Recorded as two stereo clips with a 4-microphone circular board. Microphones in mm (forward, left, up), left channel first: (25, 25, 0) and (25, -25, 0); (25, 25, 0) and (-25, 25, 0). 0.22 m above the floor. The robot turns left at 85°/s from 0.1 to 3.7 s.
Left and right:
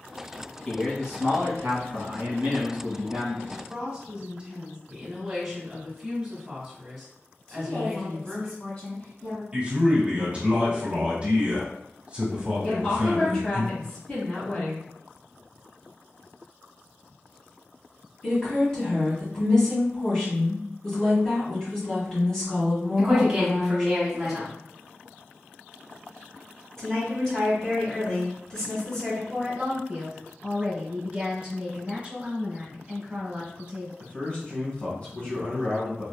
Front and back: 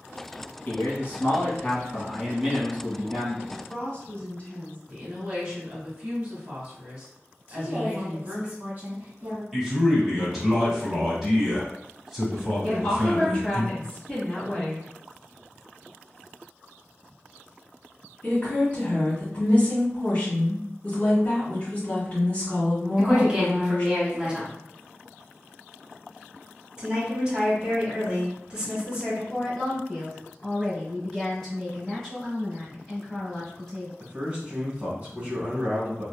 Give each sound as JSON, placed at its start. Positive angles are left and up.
{"t": 0.7, "sound": "a man speaking", "azimuth_deg": 25, "distance_m": 1.6}
{"t": 3.5, "sound": "a woman speaking", "azimuth_deg": -20, "distance_m": 1.1}
{"t": 4.9, "sound": "a woman speaking", "azimuth_deg": -175, "distance_m": 1.1}
{"t": 7.5, "sound": "a woman speaking", "azimuth_deg": 140, "distance_m": 1.2}
{"t": 9.5, "sound": "a man speaking", "azimuth_deg": -105, "distance_m": 1.2}
{"t": 12.6, "sound": "a woman speaking", "azimuth_deg": 45, "distance_m": 1.1}
{"t": 18.2, "sound": "a woman speaking", "azimuth_deg": 25, "distance_m": 1.7}
{"t": 23.0, "sound": "a woman speaking", "azimuth_deg": -160, "distance_m": 1.0}
{"t": 26.8, "sound": "a woman speaking", "azimuth_deg": 145, "distance_m": 1.6}
{"t": 29.3, "sound": "a woman speaking", "azimuth_deg": -80, "distance_m": 1.0}
{"t": 34.0, "sound": "a man speaking", "azimuth_deg": 130, "distance_m": 1.2}